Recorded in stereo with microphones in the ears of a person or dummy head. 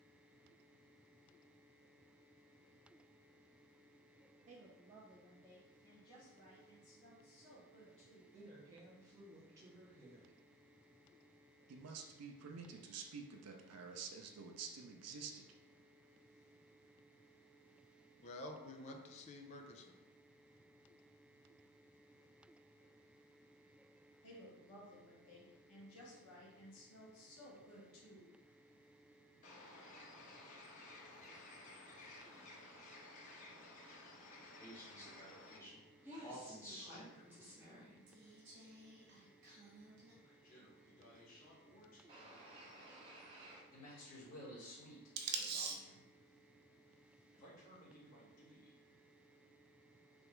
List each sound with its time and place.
4.5 s a woman speaking: 40° right (ahead or behind), 0.6 m; by 8.2 s 45° left (ahead or behind), 1.9 m
8.3 s a woman speaking: 20° right (ahead or behind), 1.7 m
11.7 s a man speaking: 75° right (ahead or behind), 0.6 m
18.2 s a man speaking: 35° left (ahead or behind), 0.5 m
24.2 s a woman speaking: 75° left (ahead or behind), 1.5 m
29.4 s a bird: 40° left (ahead or behind), 0.7 m
34.6 s a man speaking: 15° left (ahead or behind), 1.8 m
36.0 s a woman speaking: 10° right (ahead or behind), 1.5 m
38.1 s a woman speaking: 55° right (ahead or behind), 1.3 m
40.2 s a man speaking: 45° left (ahead or behind), 1.3 m
42.1 s a bird: 30° right (ahead or behind), 0.8 m
43.7 s a man speaking: 85° left, 2.0 m
45.2 s tape being pulled: 55° right (ahead or behind), 0.6 m
47.3 s a man speaking: 80° left, 1.7 m